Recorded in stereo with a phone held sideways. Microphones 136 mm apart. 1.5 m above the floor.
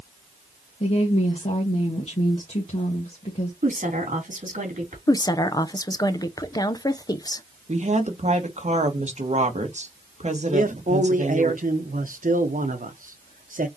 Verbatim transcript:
They gave me a side name, which means two tongues, because... Who said our office was going to be... Who said our office was going to be put down for thieves? We had the private car of Mister Roberts, president of Pennsylvania. If only Ayrton was still one of us, set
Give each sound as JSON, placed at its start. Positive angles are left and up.
{"t": 0.8, "sound": "a woman speaking", "side_deg": 55, "distance_m": 1.3}
{"t": 3.6, "sound": "a woman speaking", "side_deg": -75, "distance_m": 3.0}
{"t": 5.1, "sound": "a woman speaking", "side_deg": 30, "distance_m": 0.6}
{"t": 7.7, "sound": "a woman speaking", "side_deg": -60, "distance_m": 1.4}
{"t": 10.5, "sound": "a man speaking", "side_deg": -85, "distance_m": 0.9}